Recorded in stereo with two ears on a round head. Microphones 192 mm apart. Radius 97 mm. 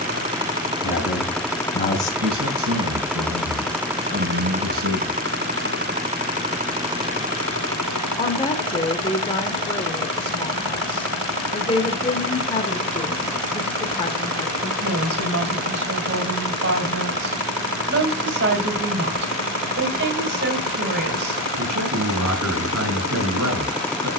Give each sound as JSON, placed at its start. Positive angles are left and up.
{"t": 0.8, "sound": "a man speaking", "side_deg": 50, "distance_m": 4.0}
{"t": 2.2, "sound": "a man speaking", "side_deg": -70, "distance_m": 6.0}
{"t": 8.2, "sound": "a woman speaking", "side_deg": 25, "distance_m": 1.3}
{"t": 14.8, "sound": "a woman speaking", "side_deg": -50, "distance_m": 3.0}
{"t": 21.6, "sound": "a man speaking", "side_deg": -75, "distance_m": 5.0}